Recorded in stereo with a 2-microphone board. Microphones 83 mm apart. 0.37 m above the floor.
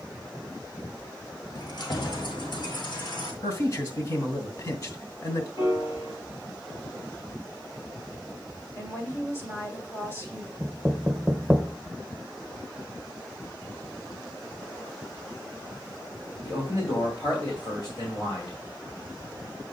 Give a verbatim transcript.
Her features became a little pinched, and the... And when he was nigh to cross you, he opened the door partly at first, then wide.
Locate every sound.
1.6 s keys jangling: 55° left (ahead or behind), 1.6 m; by 3.3 s 60° left (ahead or behind), 2.5 m
3.4 s a man speaking: 40° left (ahead or behind), 2.5 m
5.6 s a piano: 85° left, 2.5 m
8.8 s a woman speaking: 30° left (ahead or behind), 1.8 m
10.6 s knocking: centre (ahead or behind), 0.9 m
16.4 s a man speaking: 55° left (ahead or behind), 2.5 m